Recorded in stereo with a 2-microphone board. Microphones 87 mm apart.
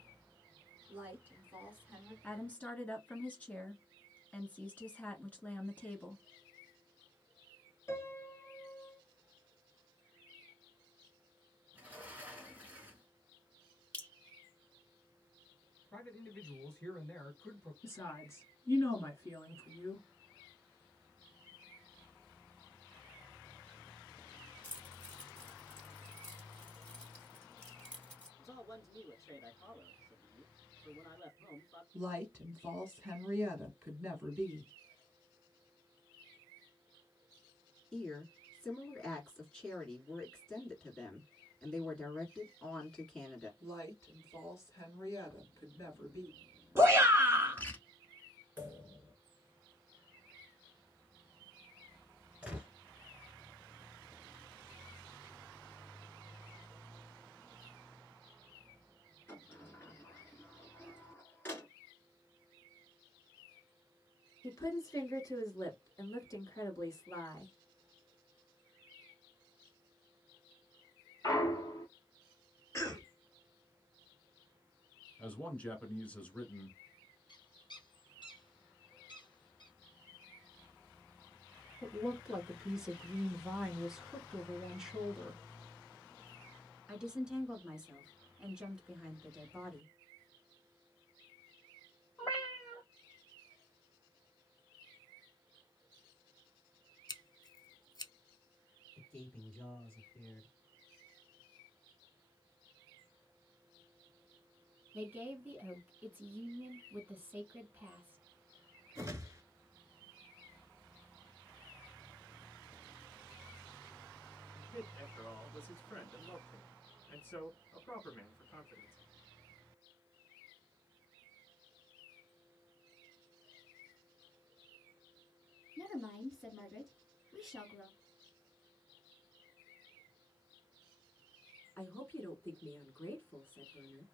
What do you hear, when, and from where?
0.9 s a woman speaking: 20° right (ahead or behind), 1.4 m
2.2 s a woman speaking: 15° left (ahead or behind), 1.2 m
7.9 s a piano: 30° left (ahead or behind), 1.0 m
11.7 s a sliding door: 20° right (ahead or behind), 0.8 m
13.9 s dripping: 15° left (ahead or behind), 1.4 m
15.9 s a man speaking: 10° left (ahead or behind), 2.5 m
17.8 s a woman speaking: 30° left (ahead or behind), 1.7 m
24.6 s keys jangling: 15° left (ahead or behind), 1.9 m
28.4 s a man speaking: 35° left (ahead or behind), 1.7 m
31.9 s a woman speaking: 15° right (ahead or behind), 1.3 m
37.9 s a woman speaking: 10° left (ahead or behind), 1.8 m
43.6 s a woman speaking: 30° left (ahead or behind), 1.9 m
45.3 s writing: 20° left (ahead or behind), 0.9 m
46.8 s a shout: 25° right (ahead or behind), 1.6 m
48.6 s a pop: 20° right (ahead or behind), 1.8 m
52.4 s a gunshot: 15° right (ahead or behind), 1.0 m
59.3 s a sliding door: 25° left (ahead or behind), 1.6 m
64.4 s a woman speaking: 40° left (ahead or behind), 1.4 m
71.2 s a clunk: 40° left (ahead or behind), 1.3 m
72.7 s a cough: 30° left (ahead or behind), 1.4 m
75.2 s a man speaking: 15° left (ahead or behind), 1.1 m
77.3 s a bird: 55° left (ahead or behind), 1.3 m
81.8 s a woman speaking: 5° right (ahead or behind), 1.2 m
86.9 s a woman speaking: 10° right (ahead or behind), 1.2 m
92.2 s a cat meowing: 40° left (ahead or behind), 1.3 m
97.1 s scissors: 50° left (ahead or behind), 0.5 m
99.0 s a man speaking: 20° left (ahead or behind), 2.5 m
104.9 s a woman speaking: 20° right (ahead or behind), 1.3 m
109.0 s a whoosh: 30° right (ahead or behind), 0.6 m
114.5 s a man speaking: 20° left (ahead or behind), 1.5 m
125.8 s a woman speaking: centre (ahead or behind), 2 m
131.8 s a woman speaking: 20° left (ahead or behind), 1.3 m